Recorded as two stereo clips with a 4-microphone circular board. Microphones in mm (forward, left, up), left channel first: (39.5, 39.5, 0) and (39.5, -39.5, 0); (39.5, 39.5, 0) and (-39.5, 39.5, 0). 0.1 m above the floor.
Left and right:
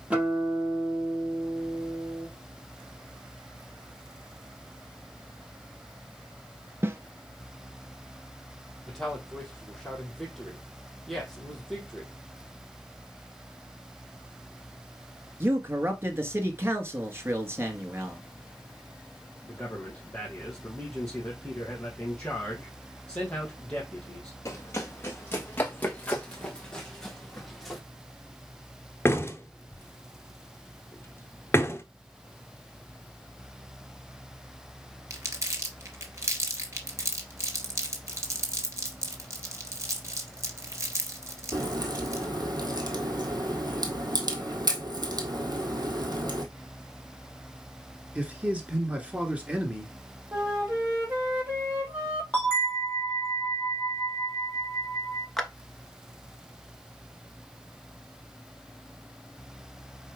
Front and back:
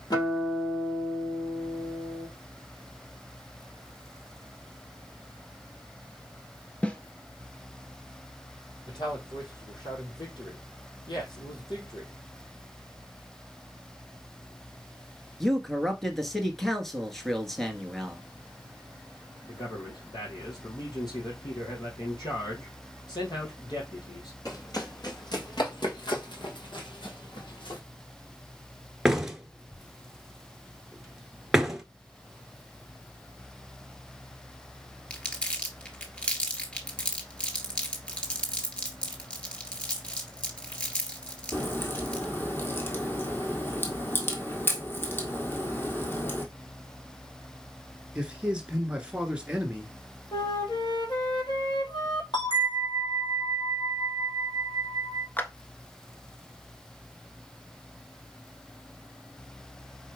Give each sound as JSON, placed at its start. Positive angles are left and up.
{"t": 0.1, "sound": "a guitar", "azimuth_deg": -20, "distance_m": 3.5}
{"t": 6.8, "sound": "a snare drum", "azimuth_deg": -60, "distance_m": 0.9}
{"t": 8.9, "sound": "a man speaking", "azimuth_deg": 5, "distance_m": 4.0}
{"t": 15.4, "sound": "a man speaking", "azimuth_deg": -85, "distance_m": 1.4}
{"t": 19.4, "sound": "a man speaking", "azimuth_deg": 15, "distance_m": 3.0}
{"t": 24.4, "sound": "running footsteps", "azimuth_deg": 40, "distance_m": 2.5}
{"t": 29.1, "sound": "a door slam", "azimuth_deg": 100, "distance_m": 1.1}
{"t": 35.1, "sound": "crumpling", "azimuth_deg": -70, "distance_m": 1.8}
{"t": 41.5, "sound": "a crack", "azimuth_deg": -60, "distance_m": 1.6}
{"t": 48.1, "sound": "a man speaking", "azimuth_deg": -130, "distance_m": 1.6}
{"t": 50.3, "sound": "a flute", "azimuth_deg": -20, "distance_m": 3.5}
{"t": 52.3, "sound": "a bell", "azimuth_deg": 15, "distance_m": 3.5}
{"t": 55.4, "sound": "a clap", "azimuth_deg": 10, "distance_m": 1.2}